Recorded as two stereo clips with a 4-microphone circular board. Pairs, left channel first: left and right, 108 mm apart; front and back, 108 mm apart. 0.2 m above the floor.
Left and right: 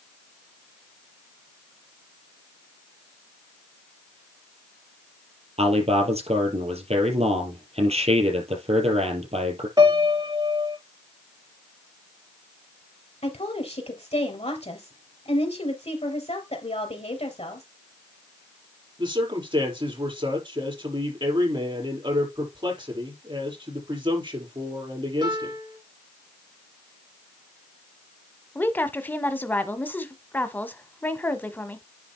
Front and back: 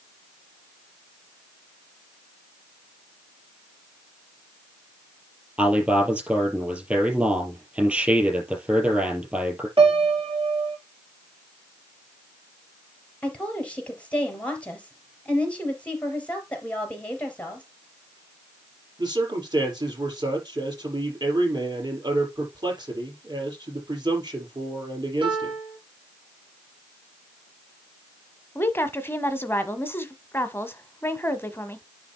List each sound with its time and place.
5.6 s a man speaking: 105° right, 5 m
9.8 s a piano: 145° right, 3 m
13.2 s a woman speaking: 80° left, 4 m
19.0 s a man speaking: 130° right, 5 m
25.2 s a piano: 140° right, 5.5 m
28.6 s a woman speaking: 40° left, 1.0 m